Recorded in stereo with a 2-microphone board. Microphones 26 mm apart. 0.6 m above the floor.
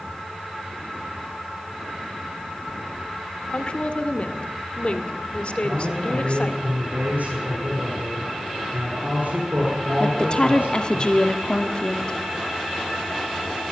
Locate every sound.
3.5 s a woman speaking: 45° left (ahead or behind), 1.9 m
5.6 s a man speaking: 65° right (ahead or behind), 10 m
10.0 s a woman speaking: 35° left (ahead or behind), 1.4 m